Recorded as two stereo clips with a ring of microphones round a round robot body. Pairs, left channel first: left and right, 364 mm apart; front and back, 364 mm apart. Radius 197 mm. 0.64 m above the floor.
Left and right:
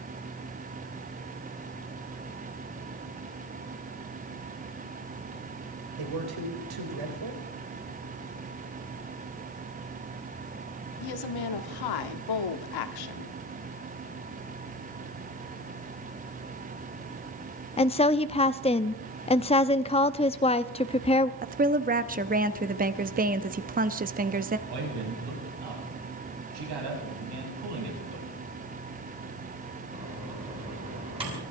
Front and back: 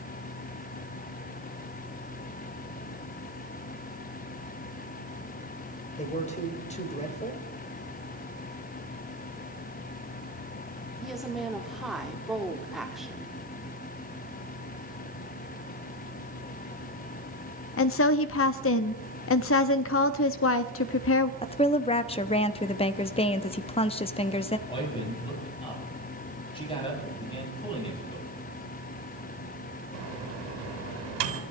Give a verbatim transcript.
They were too, too dreadful? He is a man of high, bold action. And so he passed in, and Sazin called to his wife to prepare. A thrill of rapture ran through the banker's veins as he plunged his fingers in. Oyvind looked up. She got up and began pulling at the door.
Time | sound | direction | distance
6.0 | a man speaking | 70° right | 3.5 m
11.0 | a woman speaking | 90° left | 1.4 m
17.8 | a woman speaking | 25° left | 0.6 m
21.4 | a woman speaking | 55° right | 0.7 m
24.7 | a man speaking | 75° right | 6 m
29.9 | a microwave | 170° right | 3 m